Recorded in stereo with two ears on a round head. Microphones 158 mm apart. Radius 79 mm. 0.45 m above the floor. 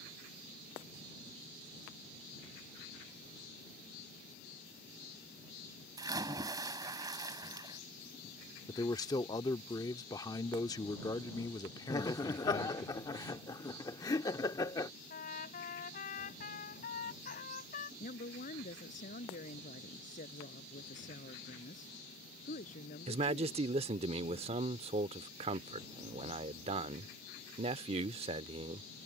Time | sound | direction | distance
6.0 | a splash | 20° right (ahead or behind) | ?
8.7 | a man speaking | 20° left (ahead or behind) | ?
11.9 | laughter | 20° left (ahead or behind) | ?
15.1 | a trumpet | 50° left (ahead or behind) | ?
18.0 | a woman speaking | 45° left (ahead or behind) | ?
23.1 | a man speaking | 35° right (ahead or behind) | ?